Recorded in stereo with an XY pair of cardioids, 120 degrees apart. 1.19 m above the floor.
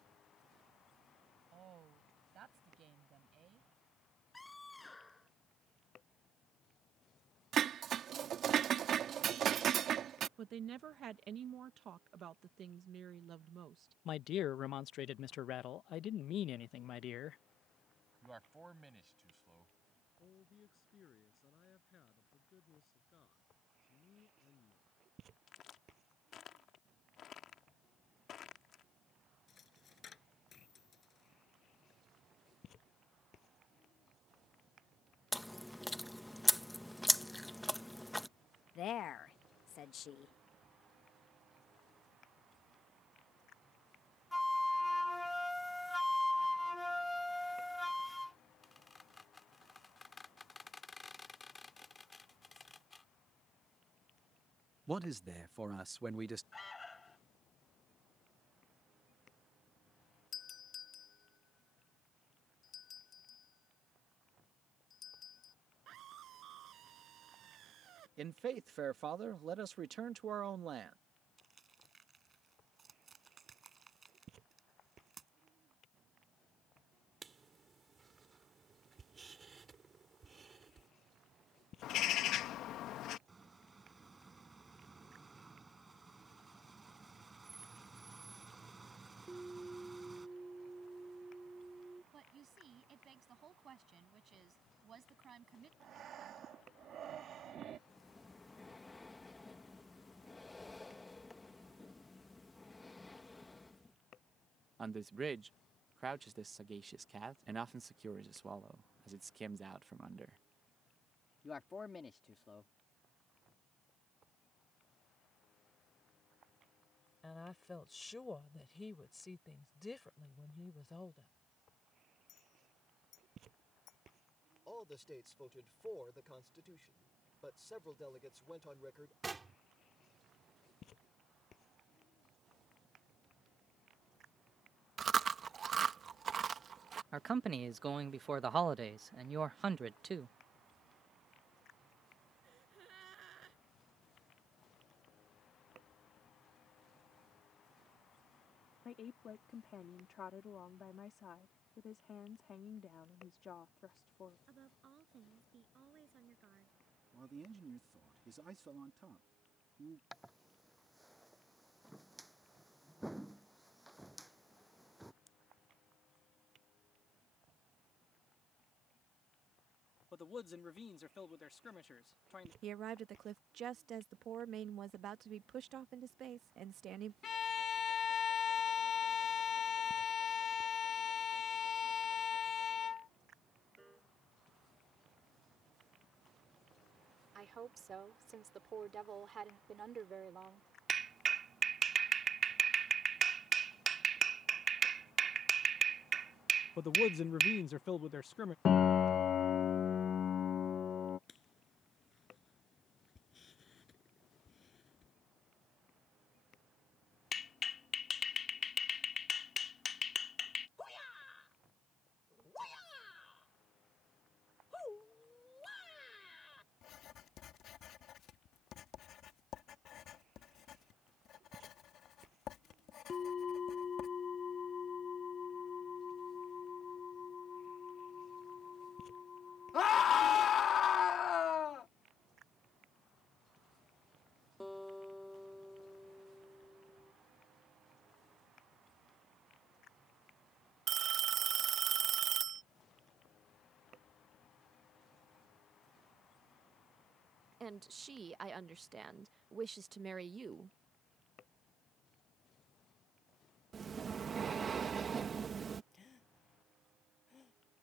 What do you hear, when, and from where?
1.5 s a woman speaking: 60° right; by 3.7 s 50° right
4.3 s a scream: 15° left
7.5 s dishes clattering: 55° right
10.4 s a woman speaking: 55° right
14.1 s a man speaking: 65° left
18.2 s a man speaking: 15° right
20.2 s a man speaking: 45° left
25.5 s a crack: 55° left
29.5 s a dropped coin: 40° left
35.3 s chewing: 5° left
38.8 s a woman speaking: 60° left
44.3 s a flute: 5° left
48.6 s a squeak: 20° left
54.9 s a man speaking: 15° right
56.5 s an alarm: 20° left
60.3 s a doorbell: 50° left
65.9 s a scream: 60° right
68.2 s a man speaking: 50° right
71.4 s crushing: 35° right
77.2 s writing: 30° right
81.8 s a bird: 70° left
83.3 s a squeak: 20° right
89.3 s a bell: 15° right
92.1 s a woman speaking: 45° right
95.8 s breathing: 55° right
97.9 s breathing: 15° left
104.8 s a man speaking: 30° right
111.4 s a man speaking: 25° left
117.2 s a woman speaking: 15° left
122.3 s a clink: 65° left
124.7 s a man speaking: straight ahead
129.2 s knocking: 25° right
135.0 s chewing: 40° right
137.1 s a man speaking: 35° right
142.4 s a gasp: 50° right
148.8 s a woman speaking: 45° left
154.5 s a woman speaking: 45° right
157.1 s a man speaking: 30° right
160.1 s footsteps: 5° right
165.3 s a pop: 15° left
170.1 s a man speaking: 30° left
172.6 s a woman speaking: 60° right
177.2 s a violin: 45° left
183.8 s a piano: 15° right
187.3 s a woman speaking: 45° right
190.9 s a clap: 40° right
196.8 s a man speaking: 45° left
198.7 s a piano: 45° left
201.3 s writing: 35° left
207.3 s a clap: 35° left
210.8 s a shout: 15° left
216.8 s writing: 60° left
223.1 s a bell: 35° left
229.7 s a scream: 50° left
234.6 s a guitar: 5° left
240.9 s a phone ringing: 50° right
247.6 s a woman speaking: 30° right
253.7 s breathing: 40° right
255.9 s a gasp: 30° left